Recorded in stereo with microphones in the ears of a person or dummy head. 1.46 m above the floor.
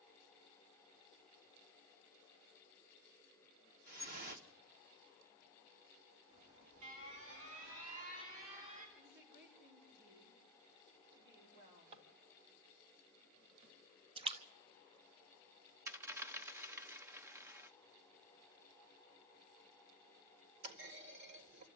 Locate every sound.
3.9 s dripping: 45° right (ahead or behind), 1.5 m
6.3 s an alarm: 75° right (ahead or behind), 5 m
9.0 s a woman speaking: 60° right (ahead or behind), 5.5 m
11.5 s a drawer: 30° right (ahead or behind), 2.5 m
14.2 s a splash: 30° right (ahead or behind), 1.3 m
15.9 s a dropped coin: 10° right (ahead or behind), 0.8 m
20.6 s a clunk: 50° right (ahead or behind), 1.8 m